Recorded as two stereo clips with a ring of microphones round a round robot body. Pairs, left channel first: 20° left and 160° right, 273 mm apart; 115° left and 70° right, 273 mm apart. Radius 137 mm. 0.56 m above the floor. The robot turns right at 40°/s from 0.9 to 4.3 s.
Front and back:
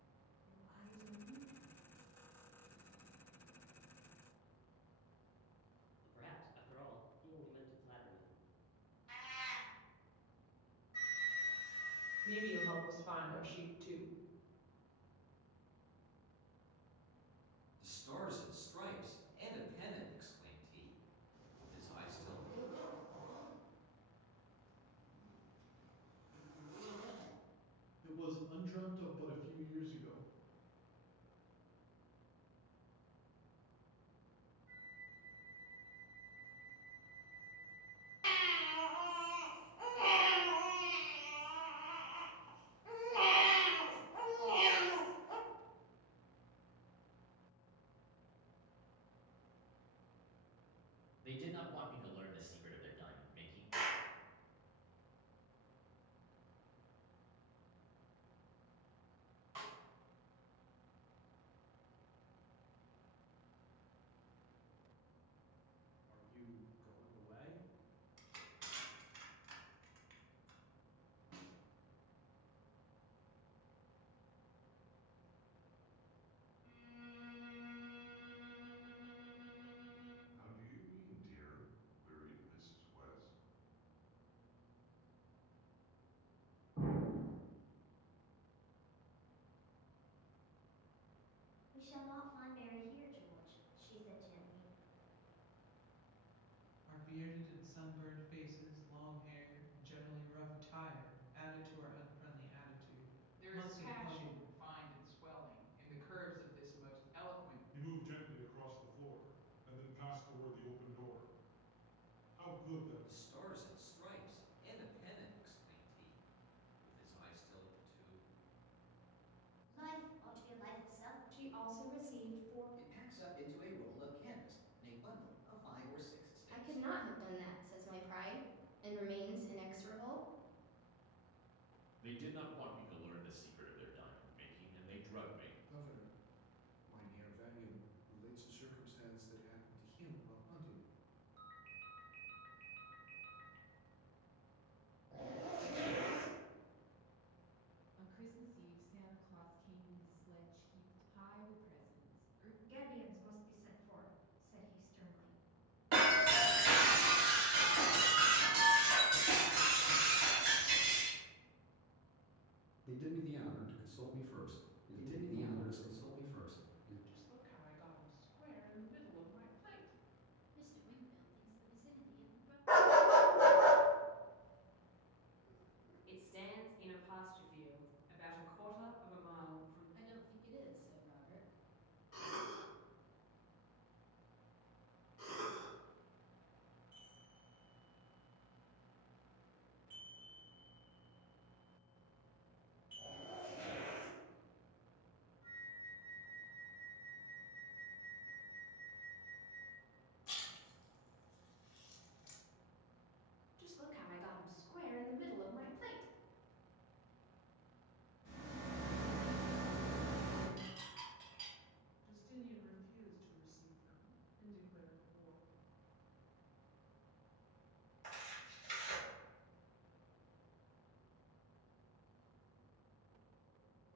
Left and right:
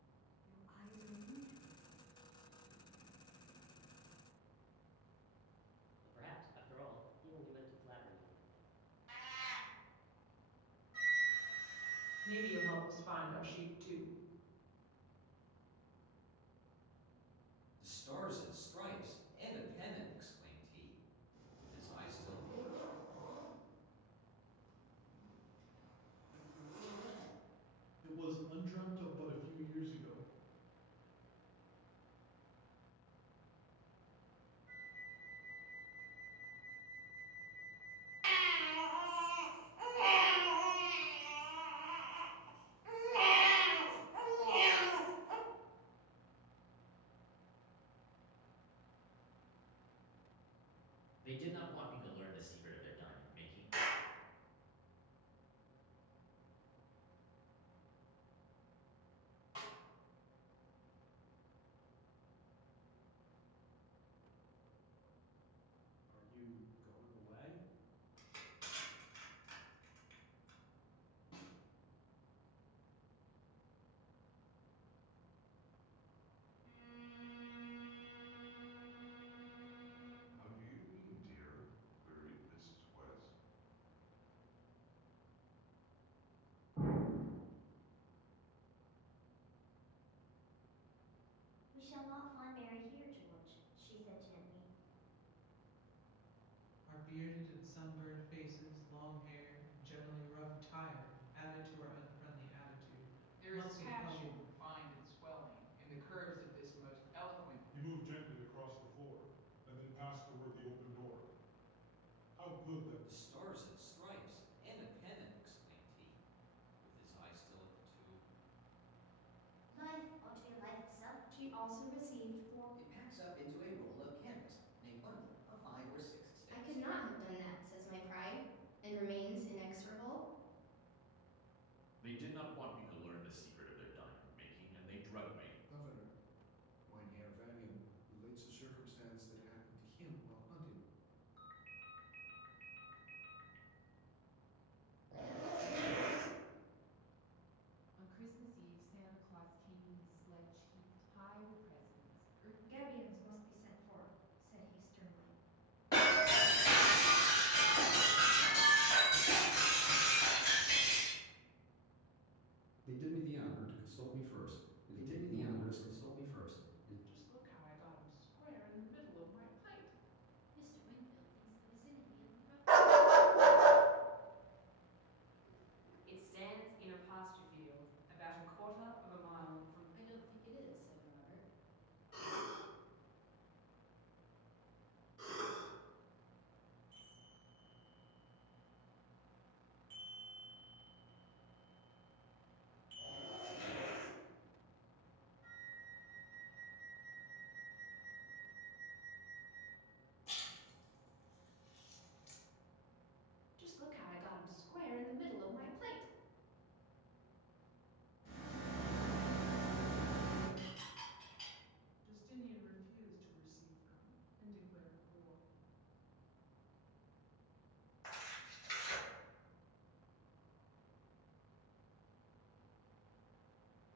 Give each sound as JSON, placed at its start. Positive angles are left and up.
{"t": 0.5, "sound": "a woman speaking", "azimuth_deg": 170, "distance_m": 1.3}
{"t": 6.0, "sound": "a man speaking", "azimuth_deg": -10, "distance_m": 0.6}
{"t": 9.1, "sound": "a cat meowing", "azimuth_deg": -65, "distance_m": 1.4}
{"t": 10.9, "sound": "a flute", "azimuth_deg": -85, "distance_m": 1.0}
{"t": 12.2, "sound": "a woman speaking", "azimuth_deg": -60, "distance_m": 1.6}
{"t": 17.8, "sound": "a man speaking", "azimuth_deg": -145, "distance_m": 1.2}
{"t": 21.3, "sound": "a zipper", "azimuth_deg": -115, "distance_m": 0.9}
{"t": 28.0, "sound": "a man speaking", "azimuth_deg": -25, "distance_m": 0.8}
{"t": 34.7, "sound": "a flute", "azimuth_deg": -75, "distance_m": 0.7}
{"t": 38.2, "sound": "a baby crying", "azimuth_deg": -50, "distance_m": 0.8}
{"t": 51.2, "sound": "a man speaking", "azimuth_deg": 160, "distance_m": 1.0}
{"t": 53.7, "sound": "a clap", "azimuth_deg": -70, "distance_m": 0.8}
{"t": 59.5, "sound": "a snare drum", "azimuth_deg": -135, "distance_m": 1.4}
{"t": 66.1, "sound": "a man speaking", "azimuth_deg": 115, "distance_m": 0.6}
{"t": 68.2, "sound": "crushing", "azimuth_deg": -145, "distance_m": 1.0}
{"t": 71.3, "sound": "a snare drum", "azimuth_deg": 180, "distance_m": 0.6}
{"t": 76.6, "sound": "a violin", "azimuth_deg": -125, "distance_m": 1.1}
{"t": 80.3, "sound": "a man speaking", "azimuth_deg": -75, "distance_m": 1.5}
{"t": 86.8, "sound": "an explosion", "azimuth_deg": -130, "distance_m": 1.4}
{"t": 91.7, "sound": "a woman speaking", "azimuth_deg": -20, "distance_m": 1.0}
{"t": 96.9, "sound": "a woman speaking", "azimuth_deg": 150, "distance_m": 1.3}
{"t": 103.4, "sound": "a woman speaking", "azimuth_deg": -75, "distance_m": 1.5}
{"t": 107.7, "sound": "a man speaking", "azimuth_deg": -135, "distance_m": 1.1}
{"t": 113.0, "sound": "a man speaking", "azimuth_deg": -10, "distance_m": 0.8}
{"t": 119.7, "sound": "a woman speaking", "azimuth_deg": -150, "distance_m": 1.5}
{"t": 121.3, "sound": "a woman speaking", "azimuth_deg": 145, "distance_m": 1.0}
{"t": 122.8, "sound": "a man speaking", "azimuth_deg": 0, "distance_m": 1.1}
{"t": 126.5, "sound": "a woman speaking", "azimuth_deg": 145, "distance_m": 0.7}
{"t": 132.0, "sound": "a man speaking", "azimuth_deg": -165, "distance_m": 0.7}
{"t": 135.7, "sound": "a man speaking", "azimuth_deg": -165, "distance_m": 1.2}
{"t": 141.4, "sound": "a ringtone", "azimuth_deg": -160, "distance_m": 0.6}
{"t": 145.1, "sound": "a zipper", "azimuth_deg": -85, "distance_m": 0.6}
{"t": 148.0, "sound": "a woman speaking", "azimuth_deg": 170, "distance_m": 1.4}
{"t": 152.6, "sound": "a woman speaking", "azimuth_deg": -120, "distance_m": 1.4}
{"t": 155.9, "sound": "breaking glass", "azimuth_deg": -170, "distance_m": 1.0}
{"t": 162.8, "sound": "a man speaking", "azimuth_deg": -65, "distance_m": 0.6}
{"t": 164.9, "sound": "a man speaking", "azimuth_deg": -155, "distance_m": 1.7}
{"t": 167.1, "sound": "a woman speaking", "azimuth_deg": 105, "distance_m": 0.9}
{"t": 170.6, "sound": "a woman speaking", "azimuth_deg": -70, "distance_m": 1.2}
{"t": 172.7, "sound": "a dog barking", "azimuth_deg": -60, "distance_m": 0.5}
{"t": 176.1, "sound": "a woman speaking", "azimuth_deg": -85, "distance_m": 1.6}
{"t": 179.9, "sound": "a woman speaking", "azimuth_deg": 150, "distance_m": 0.7}
{"t": 182.1, "sound": "a cough", "azimuth_deg": 55, "distance_m": 0.8}
{"t": 185.2, "sound": "a cough", "azimuth_deg": 0, "distance_m": 1.7}
{"t": 186.9, "sound": "a chime", "azimuth_deg": -80, "distance_m": 1.0}
{"t": 193.0, "sound": "a zipper", "azimuth_deg": 105, "distance_m": 0.6}
{"t": 195.4, "sound": "a flute", "azimuth_deg": -100, "distance_m": 0.8}
{"t": 200.3, "sound": "a splash", "azimuth_deg": 45, "distance_m": 0.6}
{"t": 203.6, "sound": "a woman speaking", "azimuth_deg": -80, "distance_m": 1.2}
{"t": 208.2, "sound": "a rattle", "azimuth_deg": 65, "distance_m": 1.1}
{"t": 210.6, "sound": "dishes clattering", "azimuth_deg": -160, "distance_m": 0.9}
{"t": 212.1, "sound": "a woman speaking", "azimuth_deg": -65, "distance_m": 1.8}
{"t": 218.0, "sound": "tearing paper", "azimuth_deg": 175, "distance_m": 1.3}